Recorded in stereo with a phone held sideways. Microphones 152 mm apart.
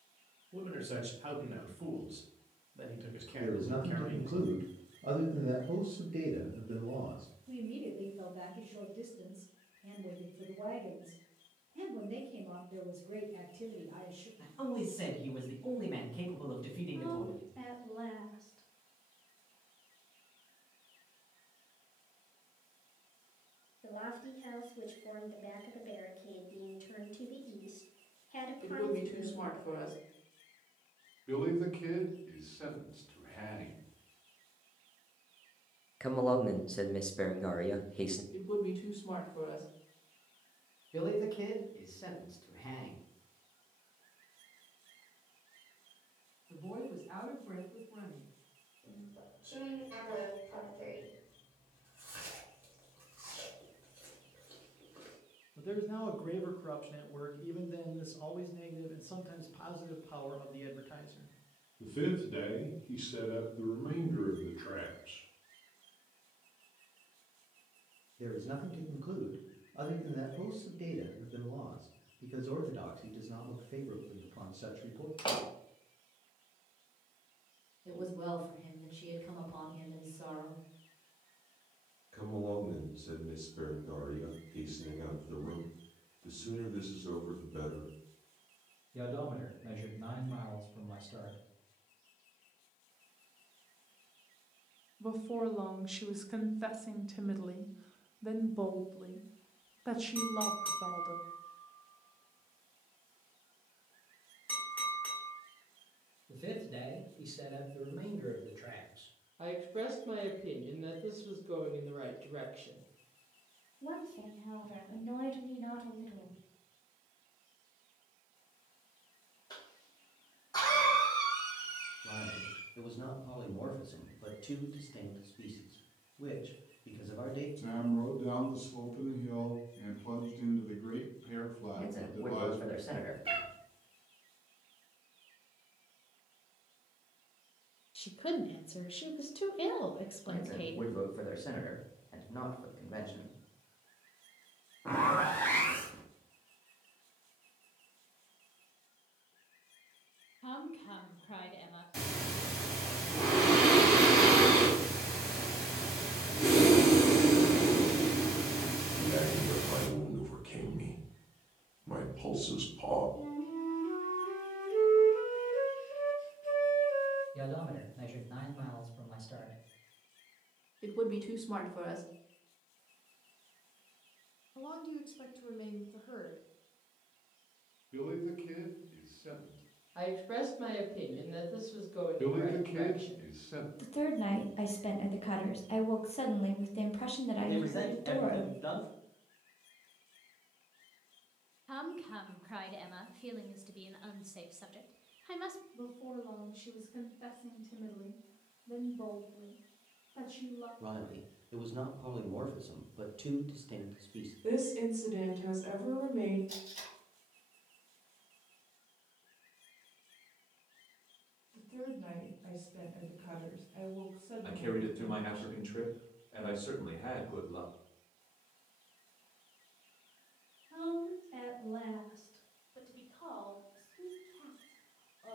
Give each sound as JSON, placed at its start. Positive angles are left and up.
{"t": 0.5, "sound": "a man speaking", "side_deg": -45, "distance_m": 1.2}
{"t": 3.4, "sound": "a man speaking", "side_deg": -60, "distance_m": 0.6}
{"t": 7.5, "sound": "a woman speaking", "side_deg": -45, "distance_m": 0.9}
{"t": 14.4, "sound": "a man speaking", "side_deg": 20, "distance_m": 1.6}
{"t": 16.9, "sound": "a woman speaking", "side_deg": 5, "distance_m": 0.7}
{"t": 23.8, "sound": "a woman speaking", "side_deg": 55, "distance_m": 0.9}
{"t": 28.6, "sound": "a woman speaking", "side_deg": 65, "distance_m": 1.0}
{"t": 31.3, "sound": "a man speaking", "side_deg": 5, "distance_m": 1.5}
{"t": 36.0, "sound": "a man speaking", "side_deg": 5, "distance_m": 0.5}
{"t": 38.3, "sound": "a woman speaking", "side_deg": 40, "distance_m": 1.0}
{"t": 40.9, "sound": "a man speaking", "side_deg": 25, "distance_m": 1.1}
{"t": 46.5, "sound": "a woman speaking", "side_deg": -5, "distance_m": 1.9}
{"t": 48.8, "sound": "chewing", "side_deg": -15, "distance_m": 1.6}
{"t": 55.6, "sound": "a man speaking", "side_deg": 15, "distance_m": 0.7}
{"t": 61.8, "sound": "a man speaking", "side_deg": 35, "distance_m": 1.0}
{"t": 68.2, "sound": "a man speaking", "side_deg": -50, "distance_m": 0.7}
{"t": 75.2, "sound": "a door slam", "side_deg": 35, "distance_m": 0.7}
{"t": 77.8, "sound": "a woman speaking", "side_deg": -45, "distance_m": 2.5}
{"t": 82.1, "sound": "a man speaking", "side_deg": -45, "distance_m": 1.3}
{"t": 88.9, "sound": "a man speaking", "side_deg": -10, "distance_m": 1.3}
{"t": 95.0, "sound": "a woman speaking", "side_deg": 0, "distance_m": 0.6}
{"t": 100.2, "sound": "a clink", "side_deg": 10, "distance_m": 1.3}
{"t": 106.3, "sound": "a man speaking", "side_deg": -25, "distance_m": 1.1}
{"t": 109.4, "sound": "a woman speaking", "side_deg": -45, "distance_m": 0.7}
{"t": 113.8, "sound": "a woman speaking", "side_deg": 55, "distance_m": 1.5}
{"t": 119.5, "sound": "a cough", "side_deg": 25, "distance_m": 0.7}
{"t": 122.0, "sound": "a man speaking", "side_deg": 30, "distance_m": 1.0}
{"t": 127.6, "sound": "a man speaking", "side_deg": 45, "distance_m": 1.3}
{"t": 131.8, "sound": "a man speaking", "side_deg": 5, "distance_m": 2.0}
{"t": 133.2, "sound": "a cat meowing", "side_deg": -35, "distance_m": 0.7}
{"t": 137.9, "sound": "a woman speaking", "side_deg": 40, "distance_m": 0.5}
{"t": 140.3, "sound": "a man speaking", "side_deg": 25, "distance_m": 0.9}
{"t": 144.8, "sound": "a zipper", "side_deg": 10, "distance_m": 0.8}
{"t": 150.4, "sound": "a woman speaking", "side_deg": 40, "distance_m": 0.6}
{"t": 151.9, "sound": "breathing", "side_deg": 0, "distance_m": 2.0}
{"t": 158.9, "sound": "a man speaking", "side_deg": -5, "distance_m": 1.3}
{"t": 163.2, "sound": "a flute", "side_deg": 55, "distance_m": 0.7}
{"t": 167.3, "sound": "a man speaking", "side_deg": 0, "distance_m": 1.7}
{"t": 170.8, "sound": "a woman speaking", "side_deg": 0, "distance_m": 0.9}
{"t": 174.6, "sound": "a woman speaking", "side_deg": 30, "distance_m": 0.6}
{"t": 177.9, "sound": "a man speaking", "side_deg": -65, "distance_m": 0.9}
{"t": 179.9, "sound": "a woman speaking", "side_deg": -10, "distance_m": 1.2}
{"t": 182.2, "sound": "a man speaking", "side_deg": 5, "distance_m": 0.6}
{"t": 183.8, "sound": "a woman speaking", "side_deg": 45, "distance_m": 0.7}
{"t": 187.5, "sound": "a man speaking", "side_deg": 20, "distance_m": 0.9}
{"t": 191.7, "sound": "a woman speaking", "side_deg": -5, "distance_m": 0.5}
{"t": 195.7, "sound": "a woman speaking", "side_deg": 30, "distance_m": 1.0}
{"t": 200.8, "sound": "a man speaking", "side_deg": -40, "distance_m": 0.7}
{"t": 204.4, "sound": "a woman speaking", "side_deg": -50, "distance_m": 1.3}
{"t": 206.5, "sound": "tape being pulled", "side_deg": -55, "distance_m": 2.0}
{"t": 211.5, "sound": "a woman speaking", "side_deg": -40, "distance_m": 1.0}
{"t": 214.4, "sound": "a man speaking", "side_deg": 40, "distance_m": 1.6}
{"t": 220.7, "sound": "a woman speaking", "side_deg": -55, "distance_m": 2.0}
{"t": 222.8, "sound": "a woman speaking", "side_deg": 30, "distance_m": 1.3}